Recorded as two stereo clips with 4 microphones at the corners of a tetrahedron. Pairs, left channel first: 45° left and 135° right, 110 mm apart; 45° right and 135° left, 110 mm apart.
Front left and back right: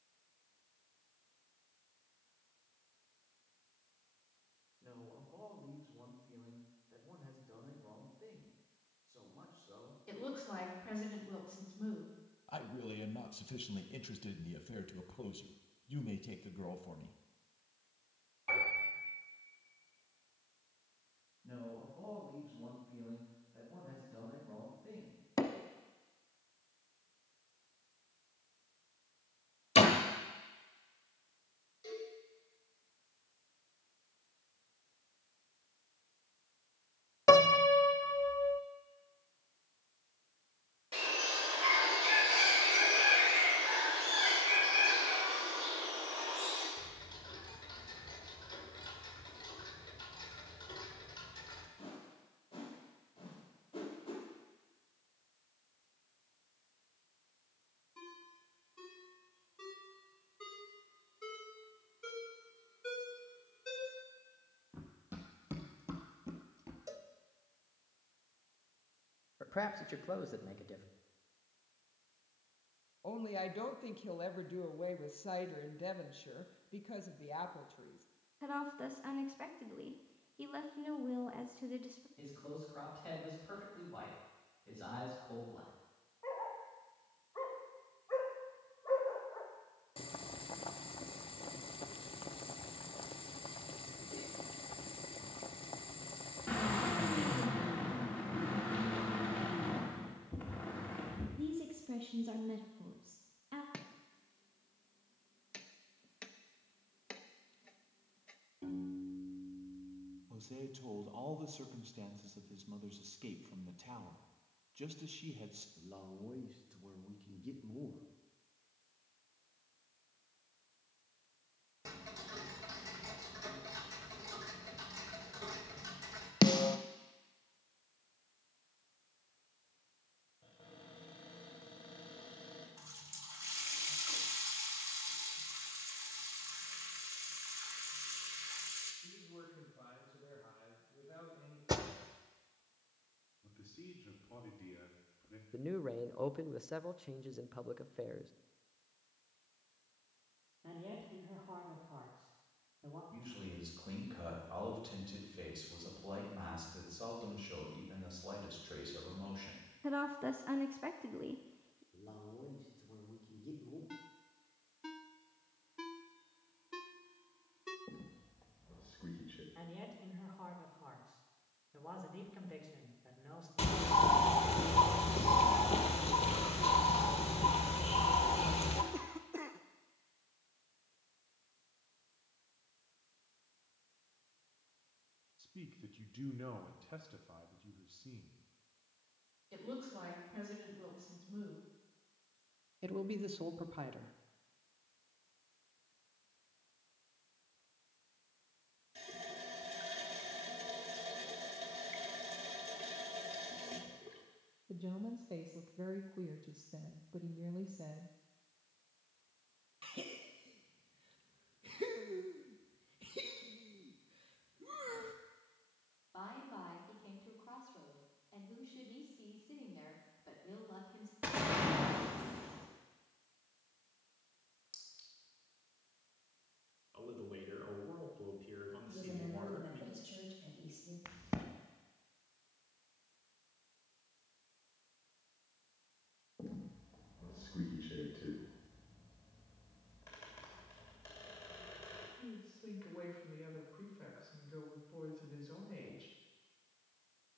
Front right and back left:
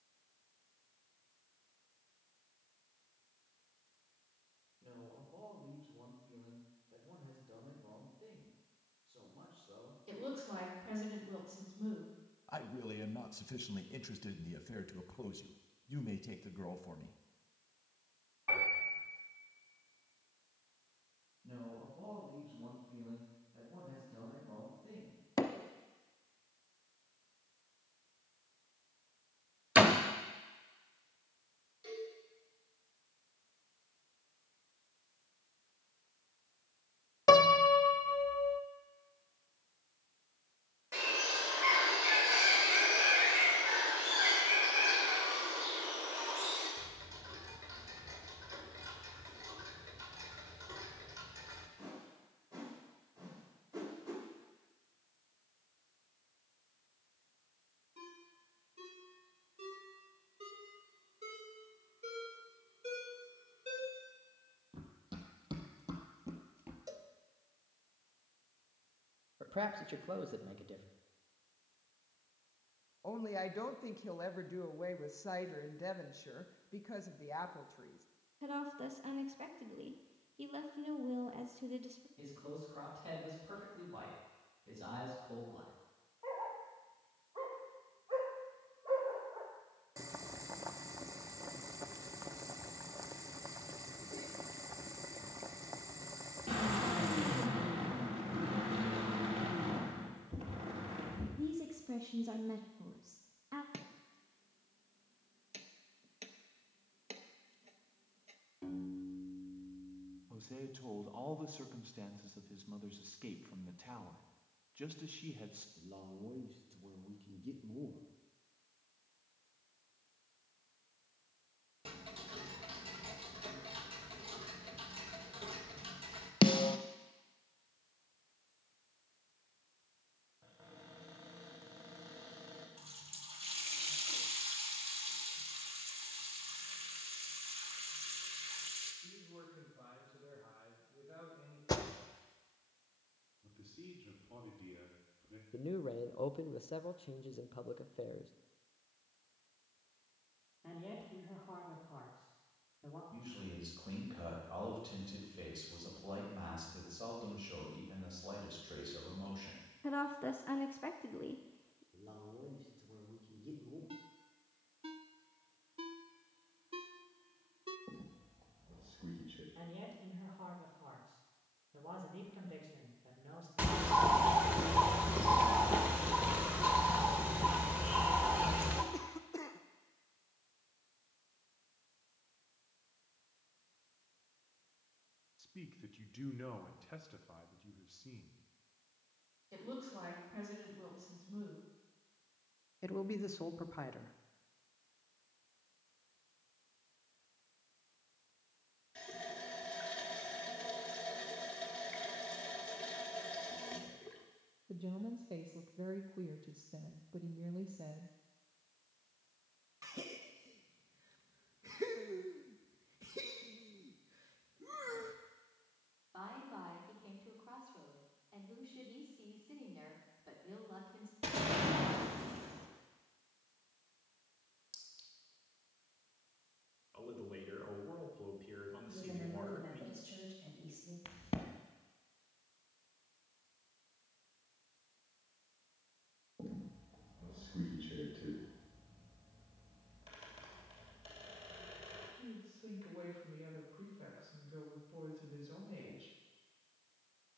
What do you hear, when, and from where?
4.8 s a man speaking: 165° left, 3.5 m
10.1 s a woman speaking: 125° left, 4 m
12.5 s a man speaking: 15° left, 0.7 m
18.5 s a piano: 160° right, 7 m
21.4 s a man speaking: 155° left, 7.5 m
25.4 s hammering: 5° left, 0.8 m
29.8 s a door slam: 60° left, 1.2 m
31.8 s a cowbell: 95° left, 6.5 m
37.3 s a piano: 5° right, 0.6 m
40.9 s a bird: 160° right, 5.5 m
46.8 s ticking: 80° left, 1.3 m
51.8 s a whoosh: 80° left, 3.5 m
58.0 s a ringtone: 130° left, 4.5 m
64.7 s running footsteps: 155° left, 2 m; by 66.8 s 165° right, 1.3 m
66.9 s a cowbell: 175° left, 0.7 m
69.4 s a man speaking: 105° left, 1.1 m
73.0 s a woman speaking: 15° left, 0.7 m
78.4 s a woman speaking: 150° left, 1.1 m
82.2 s a man speaking: 125° left, 7.5 m
86.2 s a dog barking: 105° left, 1.9 m
90.0 s boiling: 80° left, 0.6 m
96.5 s a drill: 120° left, 2.5 m
101.4 s a woman speaking: 170° right, 0.9 m
103.7 s chopping: 125° left, 0.7 m
108.6 s a piano: 135° right, 2 m
110.3 s a man speaking: 150° right, 1.1 m
115.8 s a man speaking: 145° left, 1.5 m
121.8 s ticking: 165° left, 1.0 m
126.4 s a snare drum: 5° right, 0.6 m
130.4 s a cupboard door: 80° left, 2 m
132.8 s a running tap: 165° left, 1.2 m
139.0 s a man speaking: 105° left, 7 m
141.7 s an alarm: 90° right, 0.8 m
143.4 s a man speaking: 110° left, 2.5 m
145.5 s a man speaking: 50° right, 0.5 m
150.6 s a man speaking: 140° right, 2 m
153.1 s a man speaking: straight behind, 4.5 m
159.8 s a woman speaking: 90° right, 0.6 m
161.9 s a man speaking: 100° left, 3.5 m
163.9 s a ringtone: 140° left, 0.7 m
167.9 s a squeak: 120° left, 2.0 m
169.6 s a man speaking: 140° left, 3 m
173.6 s a bird: 60° left, 1.2 m
178.9 s a cough: 80° right, 0.7 m
185.4 s a man speaking: 140° right, 0.9 m
189.5 s a woman speaking: 165° right, 5 m
192.8 s a man speaking: 105° right, 0.7 m
198.9 s a running tap: 125° right, 1.3 m
204.7 s a woman speaking: 175° left, 0.6 m
209.8 s a gasp: 165° right, 0.9 m
216.1 s a woman speaking: 95° left, 3.5 m
221.2 s an explosion: 150° left, 1.8 m
224.7 s a clink: 120° left, 1.9 m
226.9 s a man speaking: 145° right, 3 m
228.9 s a woman speaking: 155° right, 5.5 m
231.1 s a crack: 75° right, 0.9 m
236.4 s a squeak: 110° left, 3 m
242.2 s a woman speaking: 130° left, 4.5 m